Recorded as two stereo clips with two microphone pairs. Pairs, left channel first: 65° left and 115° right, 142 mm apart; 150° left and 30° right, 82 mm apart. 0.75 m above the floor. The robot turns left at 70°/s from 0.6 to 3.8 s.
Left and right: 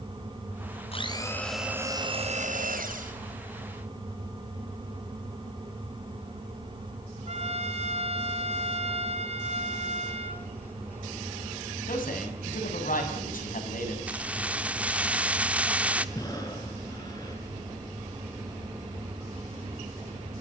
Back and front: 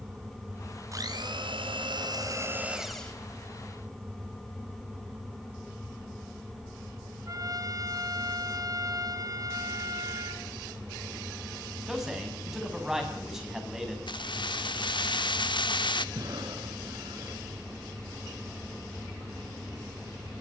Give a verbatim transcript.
Kosei took up a rifle that she had laid in.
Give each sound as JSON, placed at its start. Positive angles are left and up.
{"t": 0.9, "sound": "a blender", "azimuth_deg": 20, "distance_m": 3.0}
{"t": 7.3, "sound": "a trumpet", "azimuth_deg": -75, "distance_m": 2.5}
{"t": 11.9, "sound": "a man speaking", "azimuth_deg": 55, "distance_m": 6.5}
{"t": 14.1, "sound": "keys jangling", "azimuth_deg": 170, "distance_m": 1.2}
{"t": 16.1, "sound": "breathing", "azimuth_deg": 5, "distance_m": 4.0}